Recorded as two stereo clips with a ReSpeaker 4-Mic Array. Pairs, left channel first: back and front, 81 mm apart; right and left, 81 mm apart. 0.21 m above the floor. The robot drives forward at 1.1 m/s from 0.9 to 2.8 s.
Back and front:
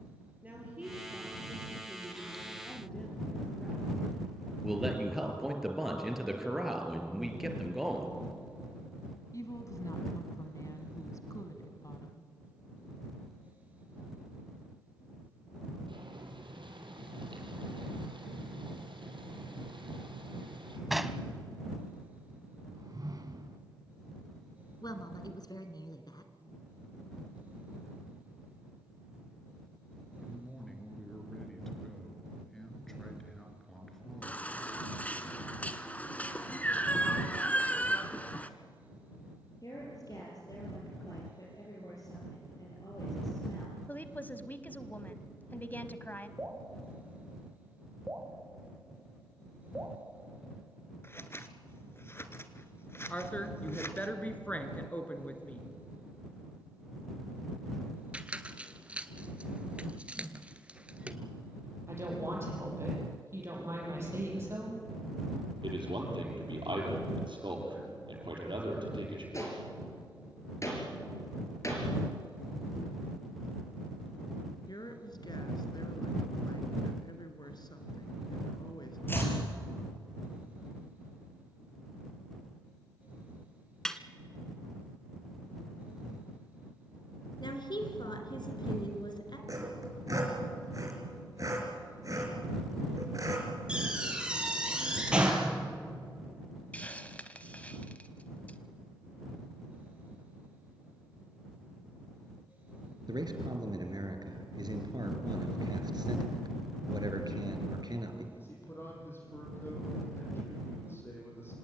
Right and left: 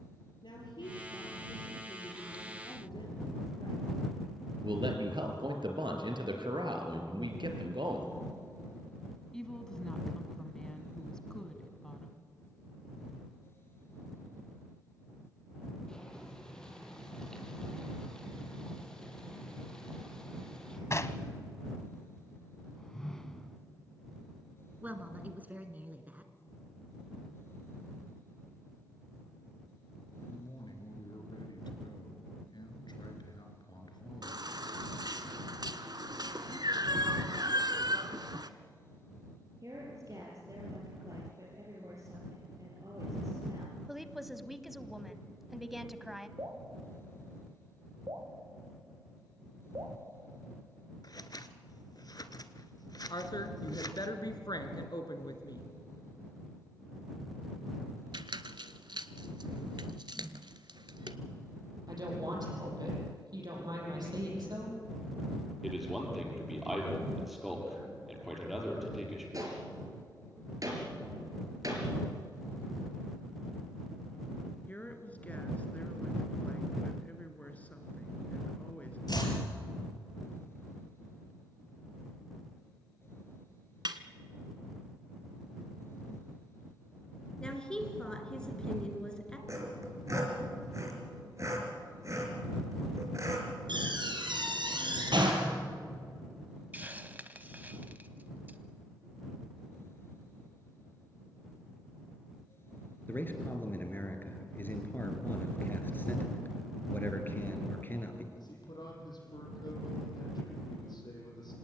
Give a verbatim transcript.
We'll let you help point the bunch into the corral when we get them going. Evil does not come from a man who is good at bottom. Well, Mama, it was very nearly that. In the morning, when we were ready to go, Anne tried to help Aunt Molly. Here is gas, there went light, but everywhere something, and always a smell. Philippe was as weak as a woman, and began to cry. Arthur, you had better be frank and open with me. I don't want to help it. You don't mind my saying so? It is one thing to be idle and sulk, and quite another to take issue. Here it was gas, there went light, and everywhere something, and always. Now he thought his opinion was excellent. The race problem in America is in part one of caste sentiment, whatever can or cannot be. As he put on his fur coat, he meant to be, he would stay with us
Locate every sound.
0.4 s a woman speaking: 70° right, 4.5 m; by 3.8 s 100° right, 4.5 m
4.6 s a man speaking: 85° left, 3.5 m
9.3 s a woman speaking: 170° right, 1.6 m
15.9 s boiling: 10° right, 2.5 m
20.9 s knocking: 85° right, 0.9 m
22.8 s a whoosh: 10° right, 1.0 m
24.8 s a woman speaking: 155° left, 2 m
30.2 s a man speaking: 95° right, 3.5 m
34.2 s a baby crying: 110° left, 1.0 m
39.6 s a woman speaking: 140° left, 4.5 m
43.9 s a woman speaking: 175° left, 1.0 m
46.4 s dripping: 65° left, 5 m
51.0 s scissors: 120° right, 1.0 m
53.1 s a woman speaking: 110° right, 2.5 m
58.1 s a squeak: 75° left, 0.8 m
61.9 s a woman speaking: 55° left, 7.5 m
65.6 s a man speaking: straight ahead, 6.5 m
69.3 s a gunshot: 130° left, 4.5 m
74.7 s a woman speaking: 160° right, 2.5 m
79.1 s chopping: 120° right, 3.5 m
83.8 s a snare drum: 95° left, 1.0 m
87.4 s a woman speaking: 170° right, 3.5 m
89.5 s sawing: 45° left, 3.5 m
93.7 s a door slam: 80° left, 3.5 m
96.7 s a hiss: 130° left, 0.9 m
103.1 s a man speaking: 25° right, 3 m
108.3 s a man speaking: 120° right, 6.5 m